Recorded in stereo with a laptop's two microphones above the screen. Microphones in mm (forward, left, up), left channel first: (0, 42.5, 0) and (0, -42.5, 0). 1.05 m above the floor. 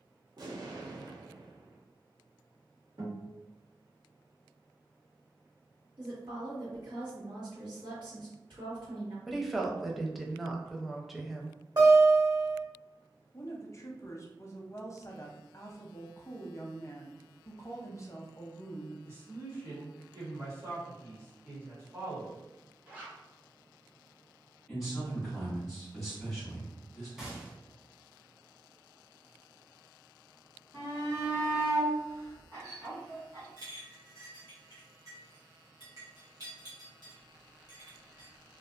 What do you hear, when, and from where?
0.4 s an explosion: 50° right (ahead or behind), 0.6 m
3.0 s a guitar: 55° right (ahead or behind), 1.4 m
6.0 s a woman speaking: 60° right (ahead or behind), 1.3 m
9.3 s a woman speaking: centre (ahead or behind), 0.6 m
11.8 s a guitar: 50° right (ahead or behind), 1.4 m
13.3 s a woman speaking: 35° left (ahead or behind), 0.6 m
19.1 s a man speaking: 35° right (ahead or behind), 1.2 m
22.9 s a zipper: 20° right (ahead or behind), 0.7 m
24.7 s a man speaking: 5° left (ahead or behind), 1.3 m
27.2 s a gunshot: 10° right (ahead or behind), 0.6 m
30.7 s a shout: 35° right (ahead or behind), 1.2 m
33.6 s a clink: 45° right (ahead or behind), 0.9 m